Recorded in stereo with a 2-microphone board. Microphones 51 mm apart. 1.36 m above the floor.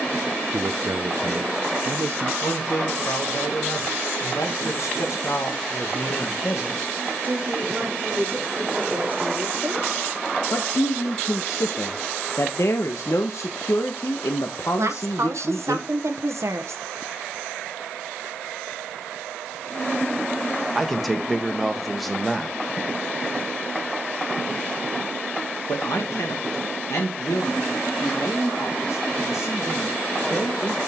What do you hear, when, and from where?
0.5 s a man speaking: 65° right (ahead or behind), 0.5 m
2.4 s a man speaking: 75° left (ahead or behind), 1.5 m
7.2 s a woman speaking: 40° right (ahead or behind), 3.5 m
10.5 s a man speaking: 80° left, 1.0 m
14.8 s a woman speaking: 75° right (ahead or behind), 1.1 m
20.8 s a man speaking: centre (ahead or behind), 1.2 m
25.7 s a man speaking: 80° left, 1.8 m